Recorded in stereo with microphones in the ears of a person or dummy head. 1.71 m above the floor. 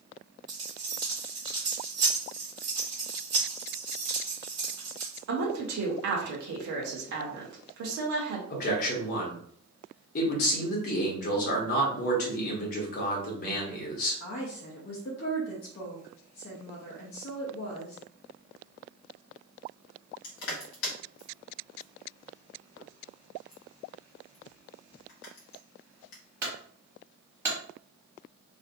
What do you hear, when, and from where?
0.5 s keys jangling: 25° right (ahead or behind), 1.3 m
5.3 s a woman speaking: 55° right (ahead or behind), 0.6 m
8.5 s a man speaking: 55° left (ahead or behind), 0.9 m
14.2 s a woman speaking: 60° left (ahead or behind), 0.5 m
20.2 s crushing: 65° left (ahead or behind), 0.9 m
26.4 s a clunk: 20° right (ahead or behind), 1.1 m